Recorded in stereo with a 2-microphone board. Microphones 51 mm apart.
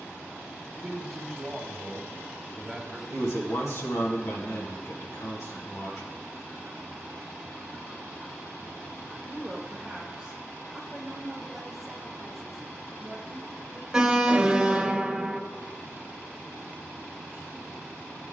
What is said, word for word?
He was at once surrounded by men who kept a constant watch. You will perhaps offer no more bloody sacrifices, nor keep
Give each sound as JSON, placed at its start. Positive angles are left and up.
{"t": 0.8, "sound": "a man speaking", "side_deg": 0, "distance_m": 1.7}
{"t": 3.1, "sound": "a man speaking", "side_deg": 65, "distance_m": 2.0}
{"t": 9.3, "sound": "a woman speaking", "side_deg": -15, "distance_m": 1.9}
{"t": 10.7, "sound": "a woman speaking", "side_deg": -5, "distance_m": 1.7}
{"t": 13.9, "sound": "an alarm", "side_deg": -15, "distance_m": 0.7}